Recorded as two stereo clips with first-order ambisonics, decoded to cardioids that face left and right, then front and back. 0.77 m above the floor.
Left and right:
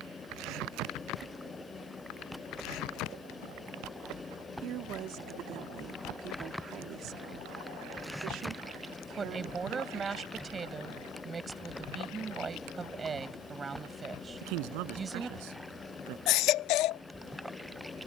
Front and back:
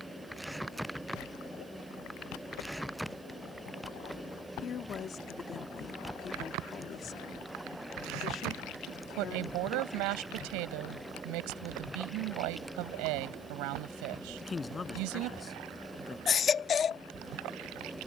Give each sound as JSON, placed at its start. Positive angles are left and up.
{"t": 4.6, "sound": "a woman speaking", "azimuth_deg": -50}
{"t": 9.2, "sound": "a woman speaking", "azimuth_deg": -165}
{"t": 14.4, "sound": "a man speaking", "azimuth_deg": -75}
{"t": 16.3, "sound": "a baby crying", "azimuth_deg": 60}